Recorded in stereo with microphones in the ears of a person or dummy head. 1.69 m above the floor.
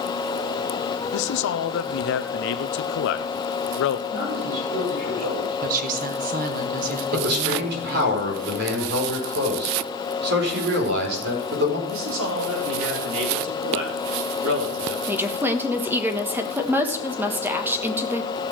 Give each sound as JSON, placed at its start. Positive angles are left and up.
{"t": 1.1, "sound": "a man speaking", "side_deg": 65, "distance_m": 1.0}
{"t": 4.1, "sound": "a man speaking", "side_deg": -45, "distance_m": 8.0}
{"t": 5.6, "sound": "a woman speaking", "side_deg": -45, "distance_m": 1.4}
{"t": 7.1, "sound": "a man speaking", "side_deg": -60, "distance_m": 4.5}
{"t": 11.9, "sound": "a man speaking", "side_deg": -75, "distance_m": 4.0}
{"t": 15.1, "sound": "a woman speaking", "side_deg": -10, "distance_m": 1.4}